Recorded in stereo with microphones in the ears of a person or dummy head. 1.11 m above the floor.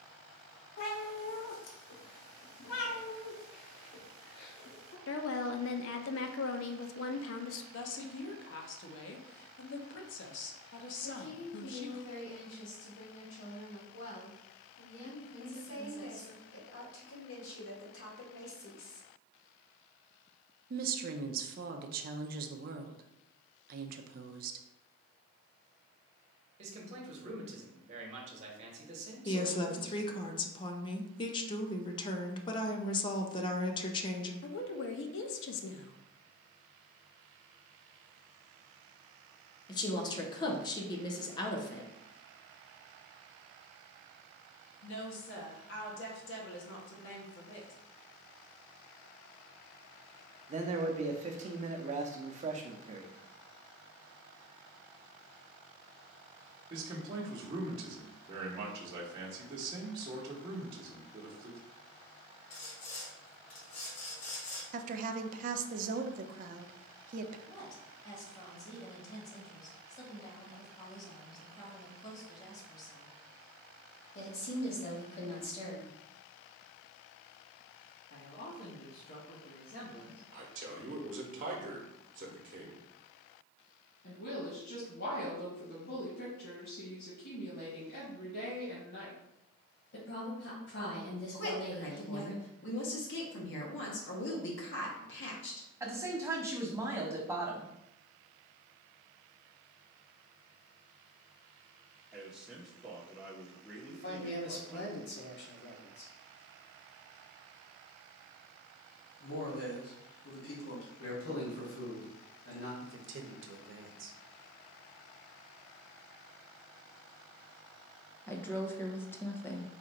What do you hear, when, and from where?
0.8 s a cat meowing: 55° left (ahead or behind), 0.8 m
5.1 s a woman speaking: 75° left (ahead or behind), 0.6 m
7.7 s a woman speaking: 65° left (ahead or behind), 0.8 m
11.0 s a woman speaking: 70° left (ahead or behind), 1.9 m
15.4 s a woman speaking: 75° left (ahead or behind), 1.8 m
20.7 s a woman speaking: 50° right (ahead or behind), 0.6 m
26.6 s a man speaking: 40° right (ahead or behind), 1.4 m
29.2 s a woman speaking: 25° left (ahead or behind), 0.5 m
34.4 s a woman speaking: 70° left (ahead or behind), 0.7 m
39.7 s a woman speaking: 25° left (ahead or behind), 0.7 m
44.8 s a woman speaking: 75° left (ahead or behind), 1.3 m
50.5 s a man speaking: 40° right (ahead or behind), 0.6 m
56.7 s a man speaking: 35° right (ahead or behind), 1.2 m
62.5 s sawing: 80° left, 1.8 m
64.7 s a woman speaking: 50° right (ahead or behind), 0.6 m
67.5 s a woman speaking: 20° left (ahead or behind), 1.6 m
74.2 s a woman speaking: 40° left (ahead or behind), 1.9 m
78.1 s a man speaking: 65° left (ahead or behind), 1.6 m
80.3 s a man speaking: 45° right (ahead or behind), 0.9 m
84.0 s a woman speaking: 50° left (ahead or behind), 1.3 m
89.9 s a woman speaking: 60° left (ahead or behind), 1.4 m
91.3 s a woman speaking: 70° left (ahead or behind), 1.3 m
95.8 s a woman speaking: 15° right (ahead or behind), 0.9 m
102.1 s a man speaking: centre (ahead or behind), 1.0 m
103.9 s a man speaking: 50° left (ahead or behind), 1.0 m
109.2 s a man speaking: 80° left, 2.5 m
111.0 s a man speaking: 85° left, 2.5 m
112.8 s a man speaking: 65° right (ahead or behind), 0.8 m
118.3 s a woman speaking: 10° left (ahead or behind), 0.7 m